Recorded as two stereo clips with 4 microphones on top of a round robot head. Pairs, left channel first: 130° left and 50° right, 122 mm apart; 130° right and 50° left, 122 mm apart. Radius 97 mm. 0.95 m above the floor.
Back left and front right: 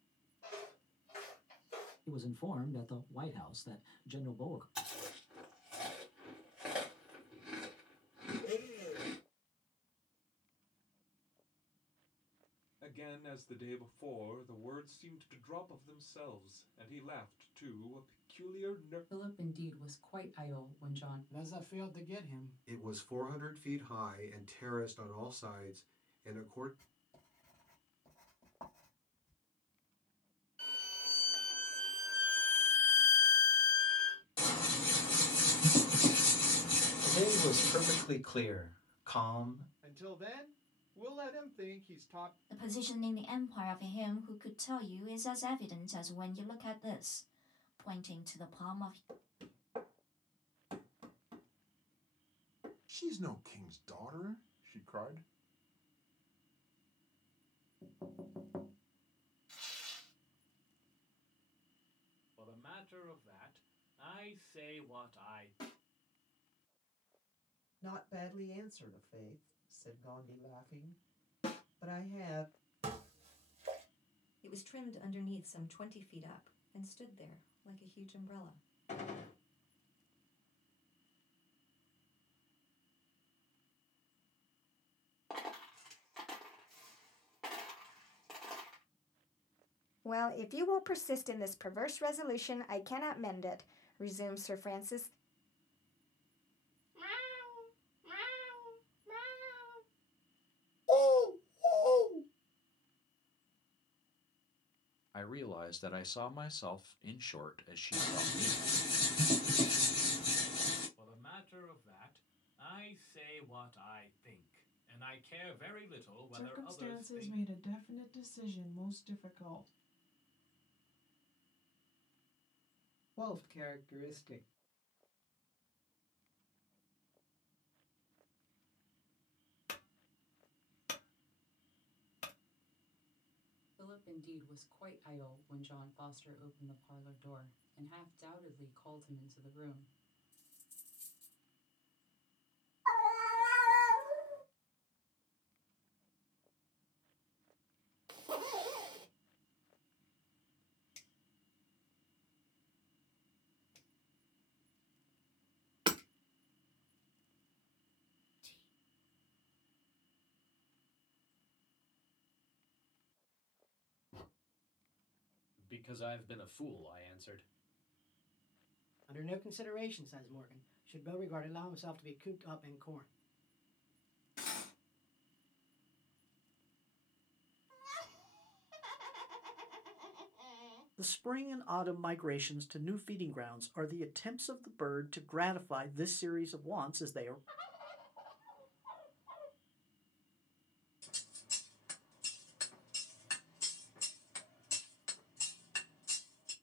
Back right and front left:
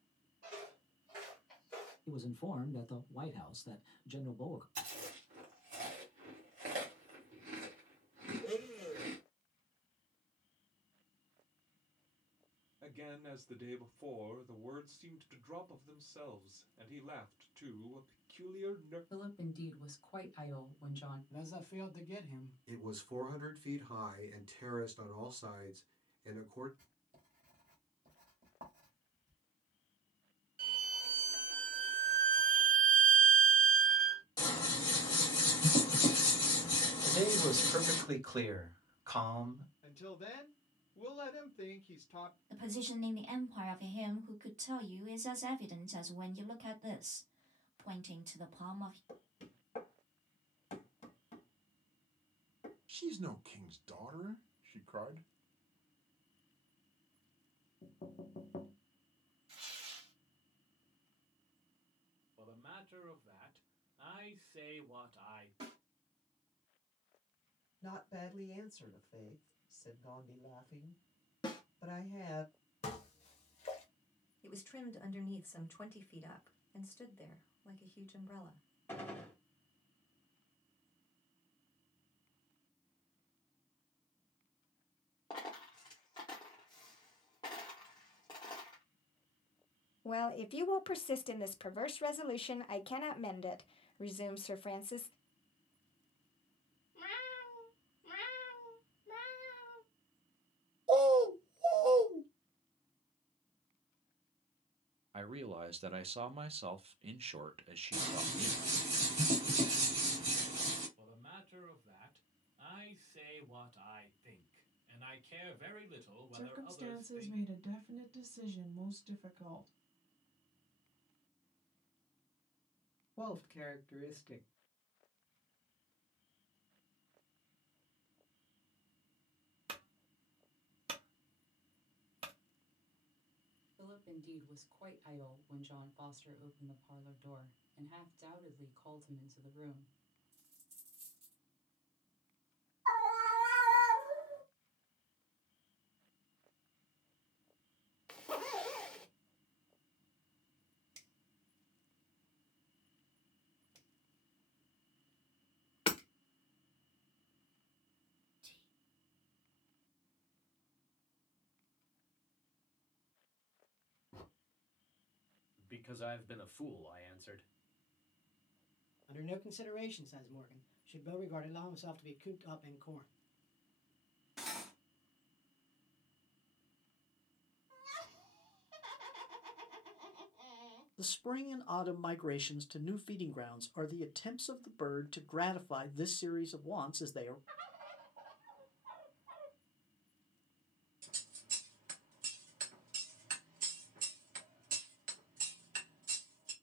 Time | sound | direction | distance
0.4 | footsteps | 65° left | 1.5 m
2.1 | a man speaking | 175° right | 1.6 m
4.8 | chewing | 35° left | 1.1 m
8.4 | a blender | 145° left | 0.6 m
12.8 | a man speaking | 100° left | 0.9 m
19.1 | a woman speaking | straight behind | 1.4 m
21.3 | a man speaking | 165° right | 1.3 m
22.7 | a man speaking | 25° left | 1.3 m
26.8 | writing | 60° left | 0.9 m
30.6 | a violin | 50° left | 0.6 m
34.4 | scissors | 175° left | 1.3 m
37.0 | a man speaking | 100° left | 1.5 m
39.8 | a woman speaking | 120° right | 0.7 m
42.5 | a woman speaking | 70° left | 1.4 m
49.1 | knocking | 100° right | 0.9 m
52.9 | a man speaking | 10° left | 0.6 m
57.8 | knocking | 140° right | 0.6 m
59.5 | tearing paper | 50° left | 1.4 m
62.4 | a man speaking | 30° left | 0.9 m
65.6 | a snare drum | 80° left | 1.6 m
67.8 | a woman speaking | 170° right | 1.4 m
71.4 | a snare drum | 175° left | 0.8 m
72.8 | dishes clattering | 90° right | 0.6 m
74.4 | a woman speaking | 160° left | 1.1 m
78.9 | a gunshot | 160° left | 1.1 m
85.3 | a dropped coin | 145° right | 0.6 m
90.0 | a woman speaking | 170° right | 0.5 m
97.0 | a cat meowing | 130° right | 1.1 m
100.9 | a bird | 105° left | 0.7 m
105.1 | a man speaking | 75° left | 0.5 m
107.9 | scissors | 80° left | 1.5 m
111.0 | a man speaking | 55° left | 1.4 m
116.3 | a woman speaking | 85° left | 1.7 m
123.2 | a man speaking | 160° left | 0.9 m
129.7 | a clunk | 95° left | 0.5 m
133.8 | a woman speaking | 80° left | 1.6 m
140.3 | a dropped coin | 85° left | 1.3 m
142.8 | a scream | 25° left | 1.2 m
148.1 | a zipper | 55° right | 0.5 m
150.9 | a finger snap | 100° left | 1.4 m
155.9 | hammering | 95° right | 0.6 m
158.4 | whispering | 100° left | 1.3 m
164.1 | a crack | 165° left | 0.7 m
165.6 | a man speaking | 160° left | 0.9 m
169.1 | a man speaking | 150° right | 0.7 m
174.4 | cutlery clinking | 140° left | 0.8 m
177.7 | laughter | 30° left | 1.4 m
181.0 | a man speaking | 120° right | 0.6 m
187.5 | a bird | 70° left | 0.6 m
191.0 | scissors | 60° left | 0.9 m